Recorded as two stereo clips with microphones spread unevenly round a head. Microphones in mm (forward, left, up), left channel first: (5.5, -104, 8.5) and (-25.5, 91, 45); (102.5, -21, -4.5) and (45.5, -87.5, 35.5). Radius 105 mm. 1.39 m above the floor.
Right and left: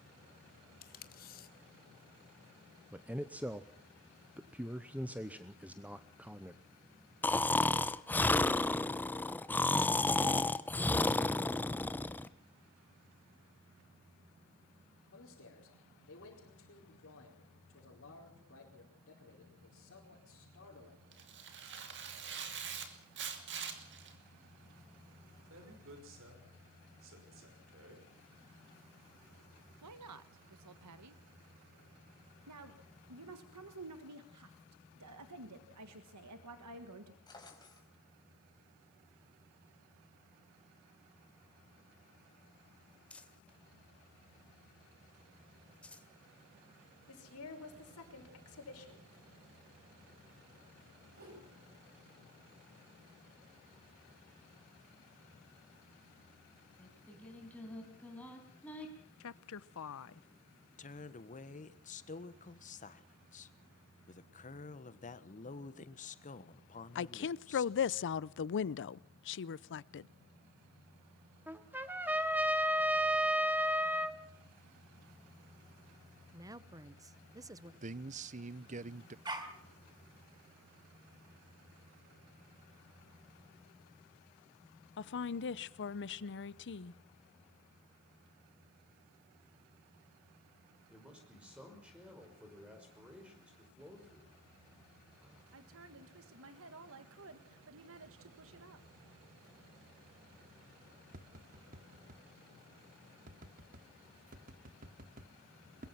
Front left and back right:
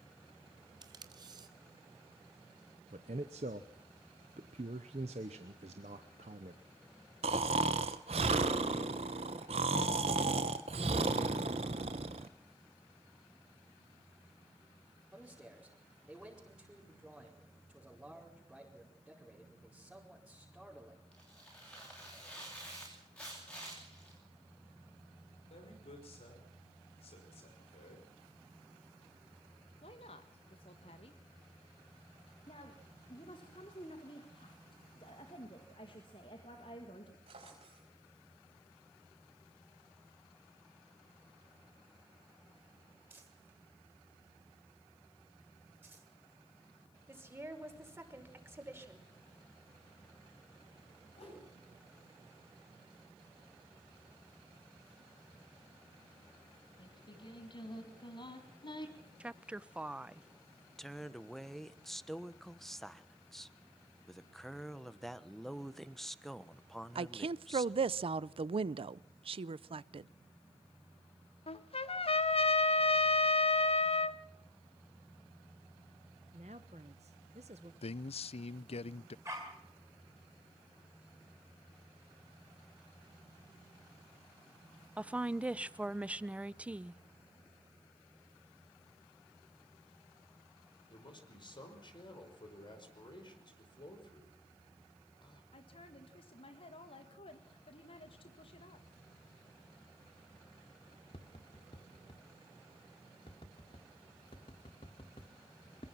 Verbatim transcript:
But in itself, the pure sensation is not cognitive. On the stairs, they went into the drawing room, which was a large, bright room decorated with a somewhat startling. Very good, sir, said the secretary. Why not, Miss Old Patty? Now, you must promise me not to be puffed, uh, offended, I should say, at what I am going to... This year was the second exhibition. It's beginning to look a lot like... Chapter five. Turned away in stoical silence, with a curl of that loathing scorn upon her I lips. Can't throw this out of the window, she reflected. Now Prince, this is what... Things seem getting... Di- a fine dish for a missionary tea. There must be some channel for their aspirations to flow through. I turned and twisted my head all I could, but he managed to push it up.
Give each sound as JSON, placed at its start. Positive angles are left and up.
{"t": 0.8, "sound": "tape being pulled", "azimuth_deg": -130, "distance_m": 1.4}
{"t": 2.9, "sound": "a man speaking", "azimuth_deg": -175, "distance_m": 0.8}
{"t": 7.2, "sound": "snoring", "azimuth_deg": -165, "distance_m": 0.7}
{"t": 15.1, "sound": "a man speaking", "azimuth_deg": -45, "distance_m": 5.0}
{"t": 21.1, "sound": "tearing paper", "azimuth_deg": 135, "distance_m": 3.0}
{"t": 25.5, "sound": "a man speaking", "azimuth_deg": 65, "distance_m": 6.0}
{"t": 29.8, "sound": "a woman speaking", "azimuth_deg": 95, "distance_m": 1.3}
{"t": 32.5, "sound": "a woman speaking", "azimuth_deg": 100, "distance_m": 1.7}
{"t": 37.3, "sound": "a drawer", "azimuth_deg": -155, "distance_m": 5.0}
{"t": 43.1, "sound": "crumpling", "azimuth_deg": -175, "distance_m": 1.5}
{"t": 47.1, "sound": "a woman speaking", "azimuth_deg": -70, "distance_m": 5.0}
{"t": 51.1, "sound": "a whoosh", "azimuth_deg": 50, "distance_m": 9.5}
{"t": 56.8, "sound": "singing", "azimuth_deg": 5, "distance_m": 3.5}
{"t": 59.2, "sound": "a woman speaking", "azimuth_deg": -55, "distance_m": 0.8}
{"t": 60.8, "sound": "a woman speaking", "azimuth_deg": -30, "distance_m": 1.4}
{"t": 67.0, "sound": "a woman speaking", "azimuth_deg": -115, "distance_m": 0.6}
{"t": 71.5, "sound": "a trumpet", "azimuth_deg": 30, "distance_m": 1.1}
{"t": 76.3, "sound": "a woman speaking", "azimuth_deg": 175, "distance_m": 0.8}
{"t": 77.8, "sound": "a man speaking", "azimuth_deg": 40, "distance_m": 0.6}
{"t": 79.2, "sound": "a dog barking", "azimuth_deg": 165, "distance_m": 2.5}
{"t": 85.0, "sound": "a woman speaking", "azimuth_deg": -50, "distance_m": 0.8}
{"t": 90.9, "sound": "a man speaking", "azimuth_deg": 15, "distance_m": 5.5}
{"t": 95.5, "sound": "a woman speaking", "azimuth_deg": 70, "distance_m": 2.0}
{"t": 101.1, "sound": "tapping", "azimuth_deg": 115, "distance_m": 1.2}